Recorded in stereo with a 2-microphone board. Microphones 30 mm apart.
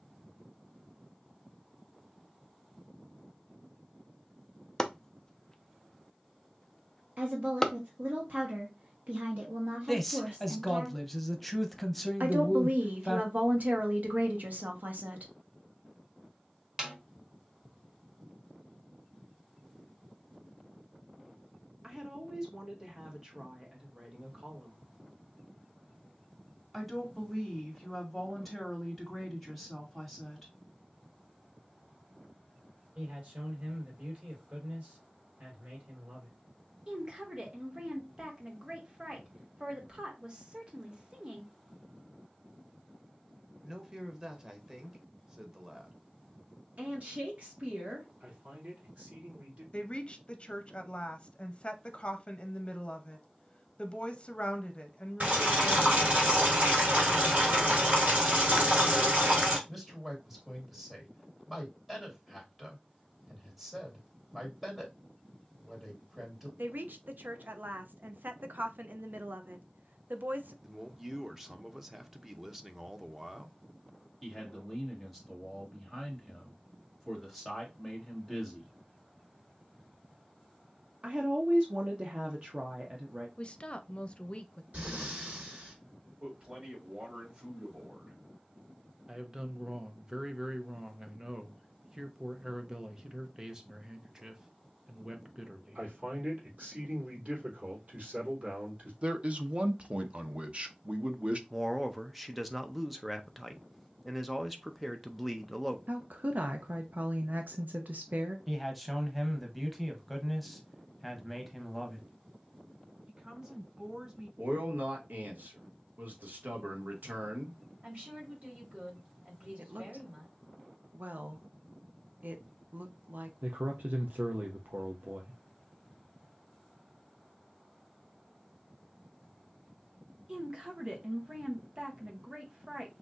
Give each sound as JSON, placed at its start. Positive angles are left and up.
{"t": 4.8, "sound": "chopping", "side_deg": 15, "distance_m": 0.5}
{"t": 7.2, "sound": "a woman speaking", "side_deg": -60, "distance_m": 1.2}
{"t": 9.9, "sound": "a man speaking", "side_deg": 10, "distance_m": 0.8}
{"t": 12.2, "sound": "a woman speaking", "side_deg": -70, "distance_m": 1.3}
{"t": 16.8, "sound": "a snare drum", "side_deg": -20, "distance_m": 1.3}
{"t": 21.8, "sound": "a woman speaking", "side_deg": -25, "distance_m": 1.8}
{"t": 26.7, "sound": "a woman speaking", "side_deg": -5, "distance_m": 2.0}
{"t": 33.0, "sound": "a man speaking", "side_deg": -50, "distance_m": 4.0}
{"t": 36.9, "sound": "a woman speaking", "side_deg": -35, "distance_m": 1.6}
{"t": 43.6, "sound": "a man speaking", "side_deg": -20, "distance_m": 1.2}
{"t": 46.8, "sound": "a woman speaking", "side_deg": -55, "distance_m": 1.4}
{"t": 48.2, "sound": "a man speaking", "side_deg": -60, "distance_m": 3.5}
{"t": 49.7, "sound": "a woman speaking", "side_deg": 35, "distance_m": 0.7}
{"t": 55.2, "sound": "boiling", "side_deg": -50, "distance_m": 4.0}
{"t": 59.7, "sound": "a man speaking", "side_deg": -10, "distance_m": 2.5}
{"t": 66.6, "sound": "a woman speaking", "side_deg": -80, "distance_m": 0.7}
{"t": 70.6, "sound": "a man speaking", "side_deg": -10, "distance_m": 0.6}
{"t": 74.2, "sound": "a man speaking", "side_deg": 0, "distance_m": 2.0}
{"t": 81.0, "sound": "a woman speaking", "side_deg": -30, "distance_m": 0.6}
{"t": 83.4, "sound": "a woman speaking", "side_deg": 40, "distance_m": 0.6}
{"t": 84.7, "sound": "breathing", "side_deg": -50, "distance_m": 3.5}
{"t": 86.2, "sound": "a man speaking", "side_deg": -35, "distance_m": 3.0}
{"t": 89.1, "sound": "a man speaking", "side_deg": -25, "distance_m": 0.8}
{"t": 95.8, "sound": "a man speaking", "side_deg": -50, "distance_m": 3.5}
{"t": 99.0, "sound": "a man speaking", "side_deg": -40, "distance_m": 0.7}
{"t": 101.5, "sound": "a man speaking", "side_deg": -5, "distance_m": 0.5}
{"t": 105.9, "sound": "a woman speaking", "side_deg": -70, "distance_m": 0.7}
{"t": 108.5, "sound": "a man speaking", "side_deg": 5, "distance_m": 0.9}
{"t": 113.1, "sound": "a woman speaking", "side_deg": -30, "distance_m": 3.5}
{"t": 114.4, "sound": "a man speaking", "side_deg": -85, "distance_m": 1.5}
{"t": 117.8, "sound": "a woman speaking", "side_deg": -60, "distance_m": 3.0}
{"t": 119.6, "sound": "a woman speaking", "side_deg": -75, "distance_m": 0.8}
{"t": 123.4, "sound": "a man speaking", "side_deg": -80, "distance_m": 0.6}
{"t": 130.3, "sound": "a woman speaking", "side_deg": -35, "distance_m": 1.0}